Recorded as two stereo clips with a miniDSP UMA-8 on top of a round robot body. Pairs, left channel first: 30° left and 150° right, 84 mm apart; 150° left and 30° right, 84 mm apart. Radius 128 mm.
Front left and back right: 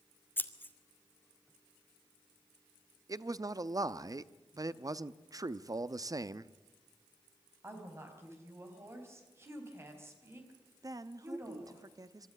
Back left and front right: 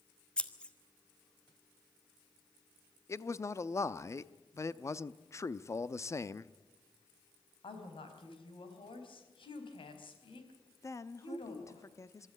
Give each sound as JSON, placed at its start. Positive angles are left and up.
{"t": 0.4, "sound": "scissors", "azimuth_deg": 80, "distance_m": 1.6}
{"t": 3.1, "sound": "a man speaking", "azimuth_deg": -170, "distance_m": 0.8}
{"t": 7.6, "sound": "a woman speaking", "azimuth_deg": 150, "distance_m": 4.5}
{"t": 10.8, "sound": "a woman speaking", "azimuth_deg": -175, "distance_m": 1.1}